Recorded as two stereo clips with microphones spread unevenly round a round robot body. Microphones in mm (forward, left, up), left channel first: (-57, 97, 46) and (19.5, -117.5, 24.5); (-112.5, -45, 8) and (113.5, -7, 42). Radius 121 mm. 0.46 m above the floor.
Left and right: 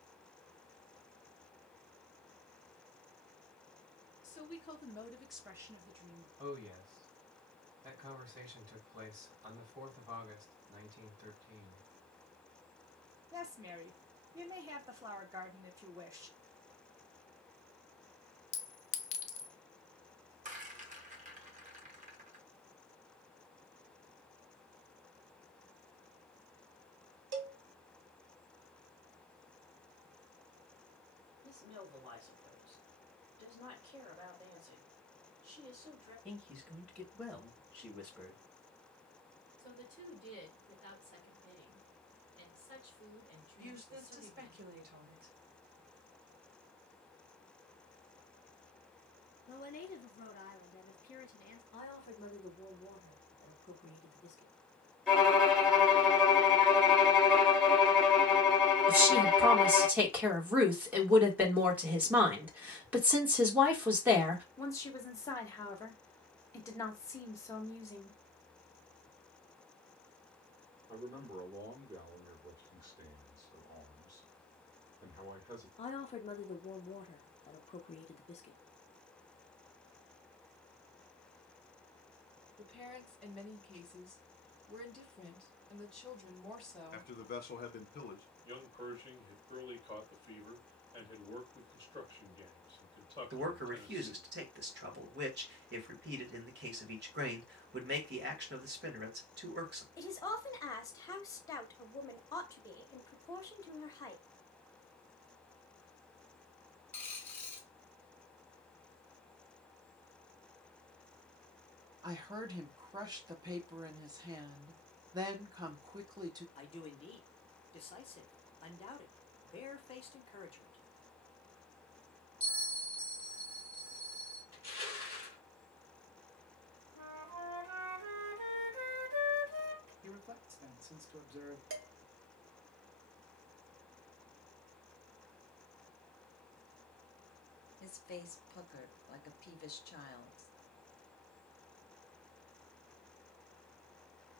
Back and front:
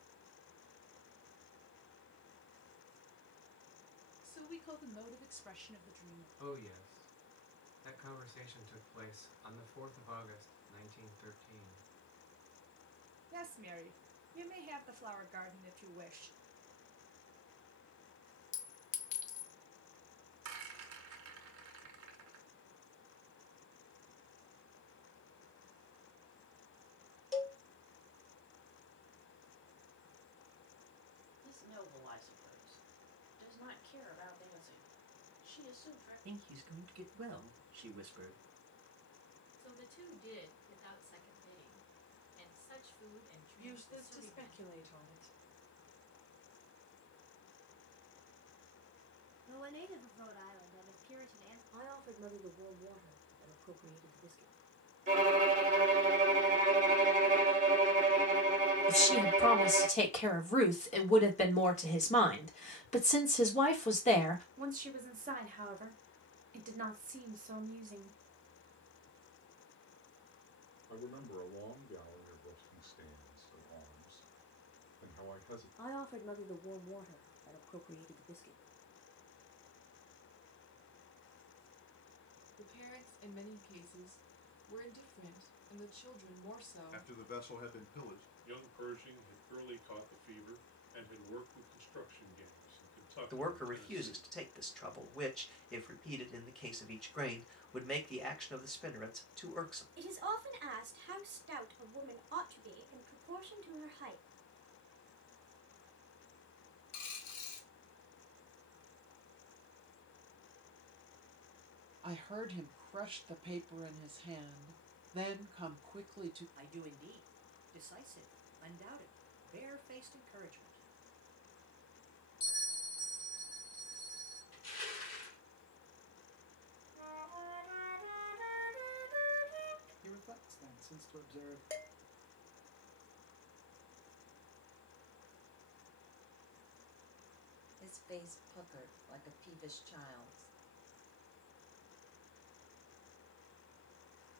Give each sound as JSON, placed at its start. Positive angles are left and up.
{"t": 4.2, "sound": "a woman speaking", "azimuth_deg": 165, "distance_m": 1.0}
{"t": 6.4, "sound": "a man speaking", "azimuth_deg": -145, "distance_m": 3.0}
{"t": 13.3, "sound": "a woman speaking", "azimuth_deg": -20, "distance_m": 0.9}
{"t": 18.5, "sound": "a clink", "azimuth_deg": 140, "distance_m": 0.5}
{"t": 20.4, "sound": "a rattle", "azimuth_deg": -20, "distance_m": 0.9}
{"t": 27.3, "sound": "a cowbell", "azimuth_deg": -75, "distance_m": 0.7}
{"t": 31.4, "sound": "a woman speaking", "azimuth_deg": -135, "distance_m": 2.5}
{"t": 36.2, "sound": "a man speaking", "azimuth_deg": 5, "distance_m": 1.0}
{"t": 39.6, "sound": "a woman speaking", "azimuth_deg": -130, "distance_m": 3.0}
{"t": 43.6, "sound": "a woman speaking", "azimuth_deg": -115, "distance_m": 1.8}
{"t": 49.5, "sound": "a woman speaking", "azimuth_deg": 140, "distance_m": 1.4}
{"t": 51.7, "sound": "a woman speaking", "azimuth_deg": 55, "distance_m": 1.1}
{"t": 55.1, "sound": "a violin", "azimuth_deg": 0, "distance_m": 1.4}
{"t": 58.9, "sound": "a woman speaking", "azimuth_deg": -145, "distance_m": 1.4}
{"t": 64.6, "sound": "a woman speaking", "azimuth_deg": 35, "distance_m": 1.0}
{"t": 70.9, "sound": "a man speaking", "azimuth_deg": -140, "distance_m": 2.5}
{"t": 75.8, "sound": "a woman speaking", "azimuth_deg": 145, "distance_m": 0.7}
{"t": 82.6, "sound": "a woman speaking", "azimuth_deg": -160, "distance_m": 1.9}
{"t": 86.9, "sound": "a man speaking", "azimuth_deg": 155, "distance_m": 1.1}
{"t": 88.4, "sound": "a man speaking", "azimuth_deg": -135, "distance_m": 3.5}
{"t": 93.3, "sound": "a man speaking", "azimuth_deg": -90, "distance_m": 1.4}
{"t": 100.0, "sound": "a woman speaking", "azimuth_deg": 35, "distance_m": 0.9}
{"t": 106.9, "sound": "a dropped coin", "azimuth_deg": -170, "distance_m": 0.9}
{"t": 112.0, "sound": "a woman speaking", "azimuth_deg": -50, "distance_m": 0.8}
{"t": 116.5, "sound": "a man speaking", "azimuth_deg": 50, "distance_m": 0.9}
{"t": 122.4, "sound": "a bell", "azimuth_deg": -155, "distance_m": 1.7}
{"t": 124.5, "sound": "crushing", "azimuth_deg": -145, "distance_m": 2.5}
{"t": 127.0, "sound": "a flute", "azimuth_deg": -60, "distance_m": 0.9}
{"t": 130.0, "sound": "a man speaking", "azimuth_deg": -135, "distance_m": 1.4}
{"t": 131.7, "sound": "dishes clattering", "azimuth_deg": -95, "distance_m": 1.2}
{"t": 137.8, "sound": "a woman speaking", "azimuth_deg": 135, "distance_m": 0.9}